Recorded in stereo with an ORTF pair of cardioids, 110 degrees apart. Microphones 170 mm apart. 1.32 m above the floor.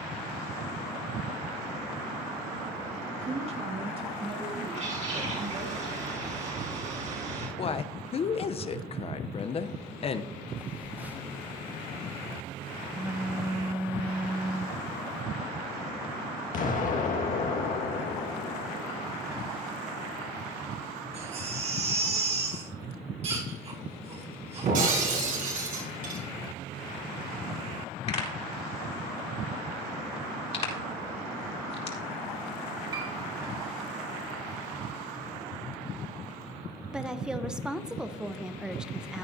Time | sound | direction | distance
3.2 | a woman speaking | 40° right | 1.9 m
4.7 | a bird | 45° right | 4.5 m
7.6 | a woman speaking | 35° left | 0.7 m
10.6 | a phone buzzing | 10° right | 0.7 m
16.5 | an explosion | 55° left | 1.4 m
21.1 | a baby crying | 40° right | 4 m
24.6 | breaking glass | 55° right | 4.5 m
28.1 | a pop | 40° left | 2.5 m
32.9 | a piano | 25° right | 3.5 m
36.9 | a woman speaking | 5° right | 0.8 m